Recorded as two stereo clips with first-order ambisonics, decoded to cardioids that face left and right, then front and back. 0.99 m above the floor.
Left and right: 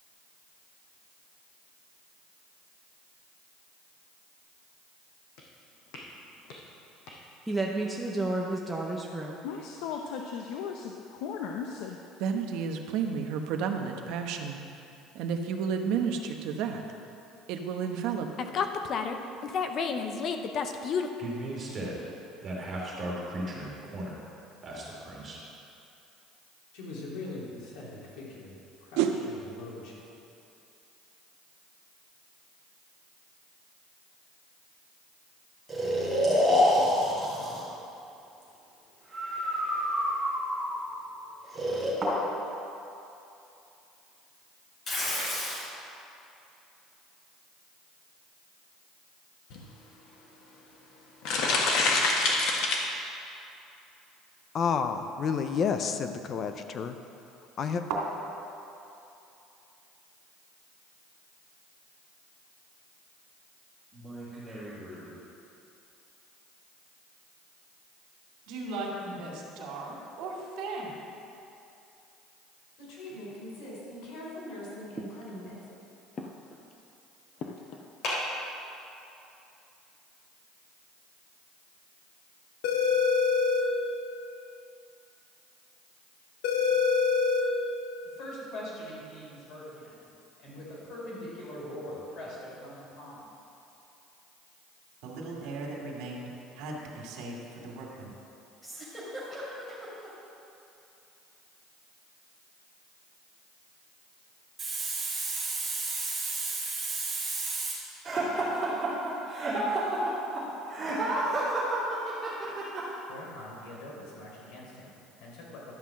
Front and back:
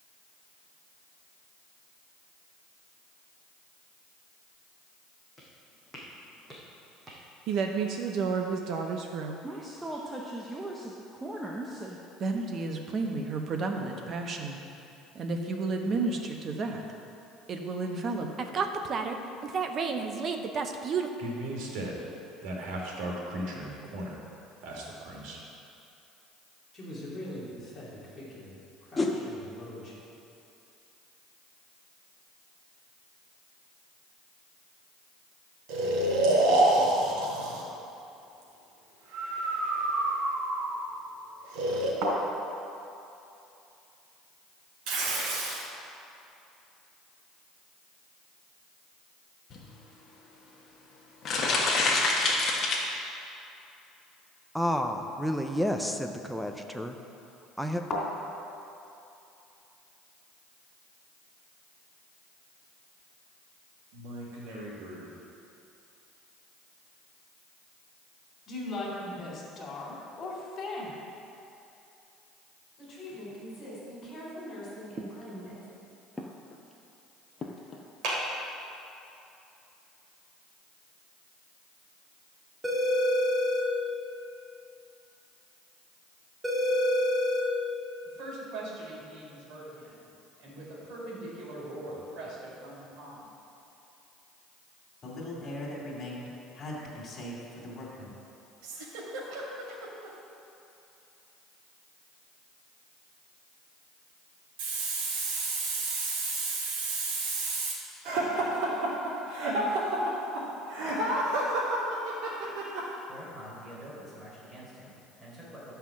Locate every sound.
5.4 s footsteps: 90° left, 3 m; by 7.2 s 110° left, 2.5 m
7.5 s a woman speaking: 175° right, 0.7 m
9.4 s a woman speaking: 100° left, 0.7 m
12.2 s a woman speaking: 120° right, 1.0 m
18.4 s a woman speaking: 130° left, 0.7 m
21.2 s a man speaking: 155° right, 2.5 m
26.7 s a man speaking: 80° left, 3 m
29.0 s a whoosh: 75° right, 0.7 m
35.7 s snoring: straight behind, 2.5 m
42.0 s a thud: 155° right, 3 m
44.9 s tearing paper: 150° left, 3 m
49.5 s crumpling: 60° left, 1.5 m
54.5 s a woman speaking: 95° left, 0.5 m
57.9 s a thud: 70° right, 2.5 m
63.9 s a man speaking: 170° right, 2.5 m
68.5 s a woman speaking: 65° right, 2.5 m
72.8 s a woman speaking: 65° left, 4.5 m
75.0 s footsteps: 165° right, 1.0 m; by 77.8 s 65° left, 1.5 m
78.0 s a clap: 135° left, 3 m
82.6 s a phone ringing: 95° left, 1.4 m
88.0 s a woman speaking: 140° left, 4 m
95.0 s a man speaking: 65° right, 2 m
98.6 s a giggle: 175° left, 2.5 m
104.6 s a hiss: 165° right, 2.5 m
108.0 s laughter: 160° right, 3 m
113.1 s a man speaking: 100° left, 4 m